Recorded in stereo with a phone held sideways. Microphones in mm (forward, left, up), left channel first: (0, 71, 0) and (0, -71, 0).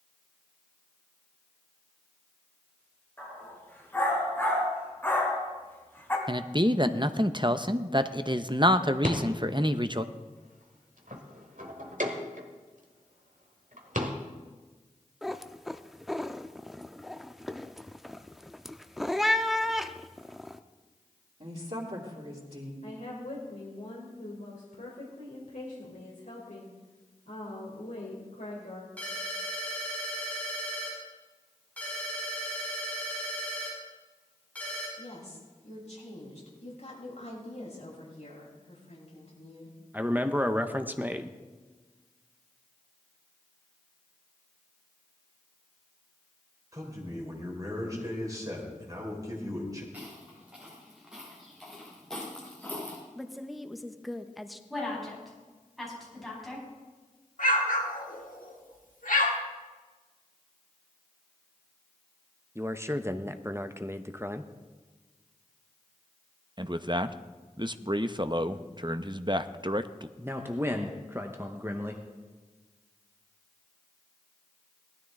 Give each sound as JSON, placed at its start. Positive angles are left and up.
{"t": 3.2, "sound": "a dog barking", "side_deg": 15, "distance_m": 5.0}
{"t": 6.3, "sound": "a man speaking", "side_deg": -35, "distance_m": 0.6}
{"t": 9.0, "sound": "a rattle", "side_deg": -75, "distance_m": 1.6}
{"t": 15.2, "sound": "a cat meowing", "side_deg": 0, "distance_m": 0.5}
{"t": 21.4, "sound": "a woman speaking", "side_deg": -50, "distance_m": 3.0}
{"t": 22.8, "sound": "a woman speaking", "side_deg": 75, "distance_m": 3.0}
{"t": 29.0, "sound": "a ringtone", "side_deg": 10, "distance_m": 6.0}
{"t": 35.0, "sound": "a woman speaking", "side_deg": 55, "distance_m": 5.5}
{"t": 39.9, "sound": "a man speaking", "side_deg": -15, "distance_m": 0.7}
{"t": 46.7, "sound": "a man speaking", "side_deg": -25, "distance_m": 4.5}
{"t": 49.9, "sound": "footsteps", "side_deg": -10, "distance_m": 6.5}
{"t": 53.1, "sound": "a woman speaking", "side_deg": 0, "distance_m": 0.8}
{"t": 54.7, "sound": "a woman speaking", "side_deg": 0, "distance_m": 5.5}
{"t": 57.4, "sound": "an explosion", "side_deg": 80, "distance_m": 2.0}
{"t": 62.5, "sound": "a man speaking", "side_deg": -20, "distance_m": 0.7}
{"t": 66.6, "sound": "a man speaking", "side_deg": -35, "distance_m": 0.6}
{"t": 70.2, "sound": "a man speaking", "side_deg": -20, "distance_m": 0.9}